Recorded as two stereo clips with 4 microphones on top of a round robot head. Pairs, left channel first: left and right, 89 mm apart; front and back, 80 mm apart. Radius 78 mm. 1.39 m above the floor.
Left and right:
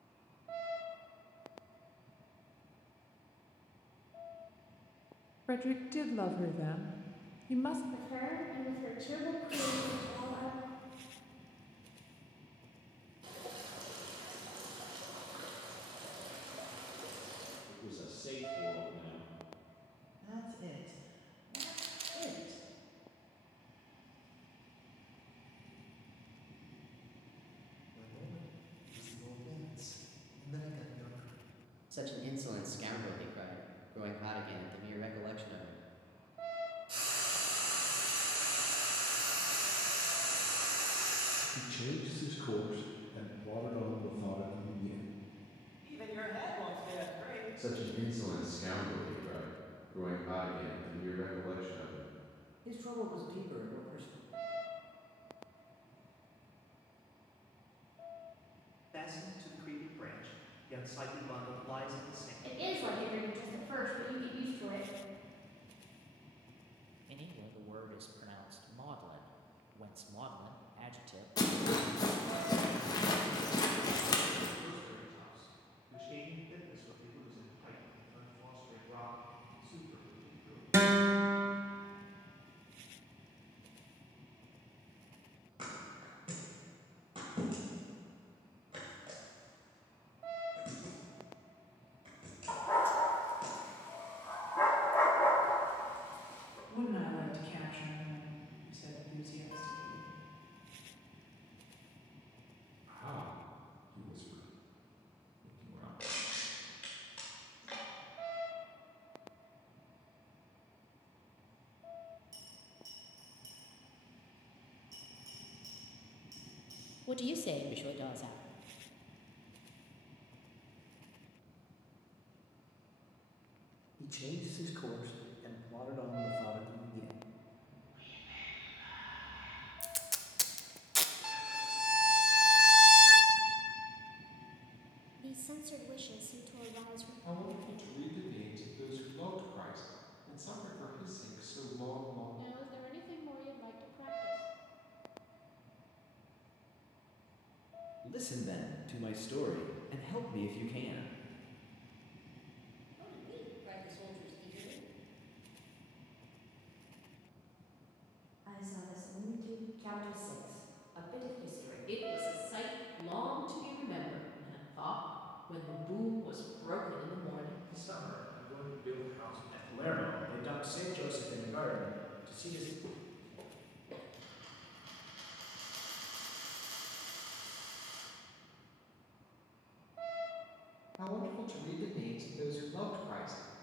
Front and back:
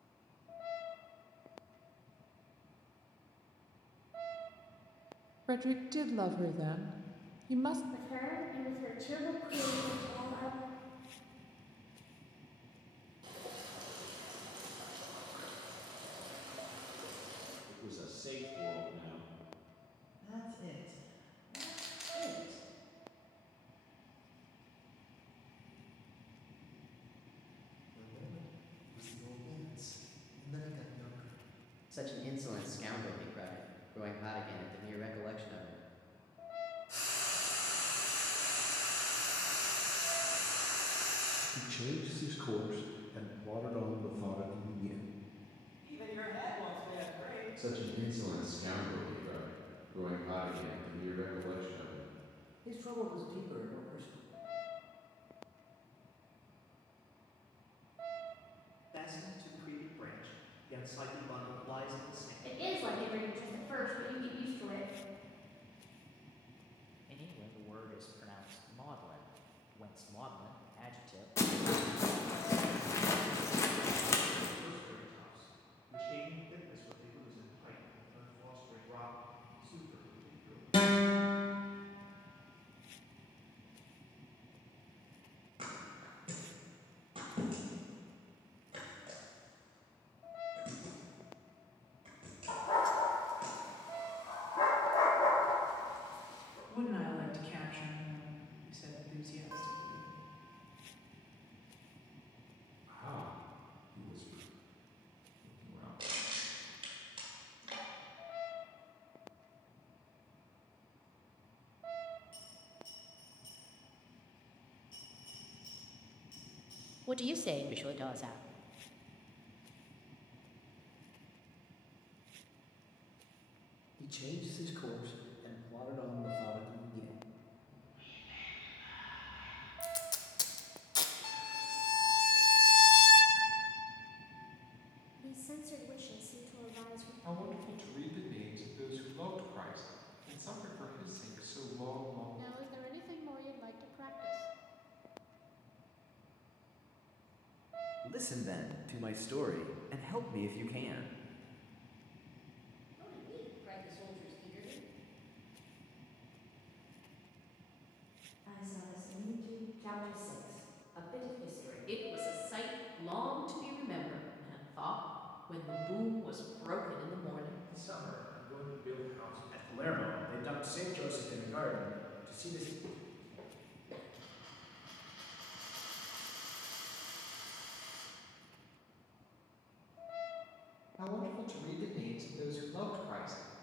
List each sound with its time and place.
5.5 s a woman speaking: 155° left, 0.5 m
7.9 s a woman speaking: 50° left, 1.3 m
9.5 s an explosion: straight ahead, 2.5 m
13.2 s dripping: 135° right, 0.9 m
17.7 s a man speaking: 140° left, 1.0 m
20.2 s a woman speaking: 55° right, 1.1 m
21.5 s a camera shutter: 95° right, 0.7 m
27.9 s a man speaking: 40° left, 1.9 m
31.9 s a man speaking: 85° right, 1.1 m
36.9 s frying: 65° right, 1.7 m
41.5 s a man speaking: 85° left, 1.1 m
45.8 s a man speaking: 25° left, 3 m
47.6 s a man speaking: 175° left, 1.2 m
52.6 s a man speaking: 130° right, 1.5 m
58.9 s a man speaking: 15° left, 3.5 m
62.4 s a woman speaking: 80° right, 3.5 m
67.1 s a man speaking: 85° right, 0.6 m
71.4 s a rattle: 50° left, 0.8 m
74.6 s a man speaking: 130° right, 1.8 m
80.7 s a guitar: 40° right, 0.7 m
85.6 s a thud: 140° right, 2.0 m
92.5 s a dog barking: 25° left, 1.3 m
96.7 s a woman speaking: 80° left, 2.5 m
99.5 s a guitar: 130° left, 0.8 m
102.9 s a man speaking: 135° right, 1.6 m
106.0 s crushing: 170° left, 1.7 m
112.3 s a dropped coin: 45° right, 2 m
117.1 s a woman speaking: 100° left, 0.6 m
124.0 s a man speaking: 30° left, 1.3 m
127.5 s whispering: 50° right, 1.4 m
129.8 s tape being pulled: straight ahead, 0.6 m
131.2 s a violin: 10° right, 0.7 m
135.2 s a woman speaking: 60° right, 0.8 m
137.2 s a man speaking: 110° left, 2.0 m
142.4 s a woman speaking: 140° left, 0.7 m
148.0 s a man speaking: 120° left, 0.8 m
153.0 s a woman speaking: 80° right, 1.7 m
158.4 s a woman speaking: 45° right, 1.4 m
159.8 s a woman speaking: 70° right, 3 m
161.9 s a woman speaking: 90° left, 1.4 m
167.7 s a man speaking: 110° right, 2 m
169.5 s a man speaking: 60° left, 2.5 m
172.8 s footsteps: 145° left, 1.6 m; by 174.0 s 150° right, 1.4 m
174.1 s a dropped coin: 100° right, 1.2 m
181.0 s a man speaking: 45° left, 1.5 m